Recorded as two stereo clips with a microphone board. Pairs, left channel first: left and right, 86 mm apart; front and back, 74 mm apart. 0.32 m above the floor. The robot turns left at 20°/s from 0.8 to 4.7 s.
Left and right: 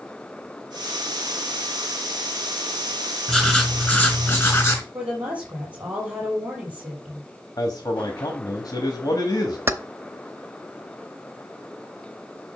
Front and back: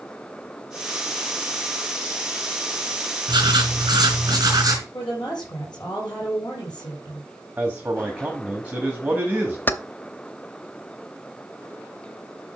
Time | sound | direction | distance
3.3 | writing | 175° left | 3.5 m
4.9 | a woman speaking | 15° right | 6 m
7.6 | a man speaking | 115° left | 1.5 m
9.7 | keys jangling | 50° right | 0.7 m